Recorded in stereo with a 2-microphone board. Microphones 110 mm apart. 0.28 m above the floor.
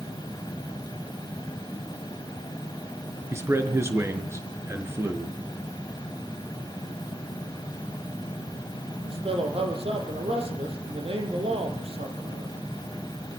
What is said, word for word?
He spread his wings and flew. This fellow held us up and arrested us in the name of the law for something.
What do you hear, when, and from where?
3.3 s a man speaking: 25° right (ahead or behind), 3.5 m
9.0 s a man speaking: 60° right (ahead or behind), 7 m